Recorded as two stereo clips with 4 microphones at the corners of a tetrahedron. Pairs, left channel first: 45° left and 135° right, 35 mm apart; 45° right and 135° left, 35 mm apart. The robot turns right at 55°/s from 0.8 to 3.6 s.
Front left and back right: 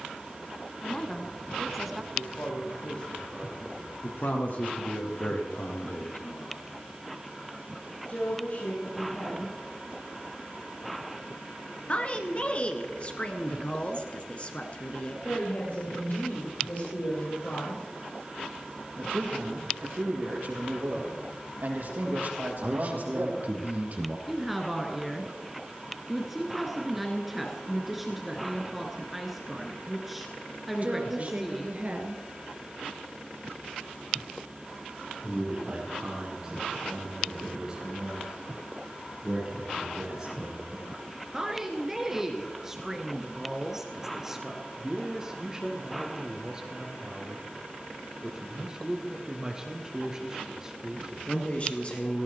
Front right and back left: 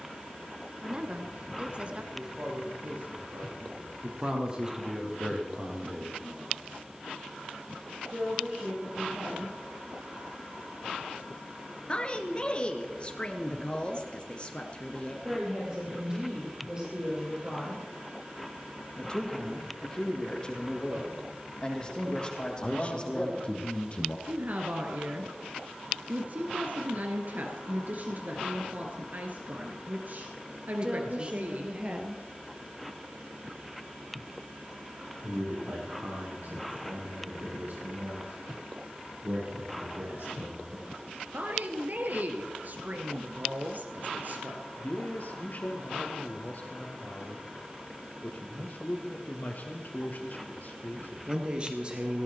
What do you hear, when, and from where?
0.8 s a woman speaking: 90° left, 1.7 m; by 2.0 s 155° left, 1.7 m
2.1 s a man speaking: 60° left, 6.5 m; by 3.9 s 140° left, 6.5 m
4.0 s a man speaking: 70° left, 4.5 m
8.1 s a woman speaking: 85° left, 9.5 m
11.9 s a woman speaking: 5° left, 2 m
15.2 s a woman speaking: 70° left, 5 m
19.0 s a man speaking: 110° right, 5.5 m
22.6 s a man speaking: 95° right, 2.5 m
24.3 s a woman speaking: 140° left, 1.9 m
30.8 s a woman speaking: 170° right, 2.5 m
35.2 s a man speaking: 155° left, 5.5 m
41.3 s a woman speaking: 150° left, 1.8 m
44.8 s a man speaking: 65° right, 2.5 m
51.3 s a man speaking: 90° left, 2.5 m